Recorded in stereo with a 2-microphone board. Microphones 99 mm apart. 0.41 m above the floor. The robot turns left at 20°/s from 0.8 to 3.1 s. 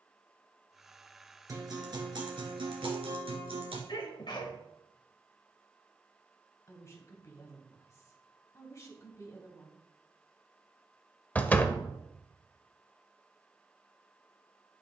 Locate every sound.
1.5 s a guitar: 40° right, 2.0 m; by 3.8 s 70° right, 2.0 m
3.9 s a sneeze: 50° left (ahead or behind), 1.6 m
6.7 s a woman speaking: 30° left (ahead or behind), 2 m
11.3 s a door slam: 15° left (ahead or behind), 0.8 m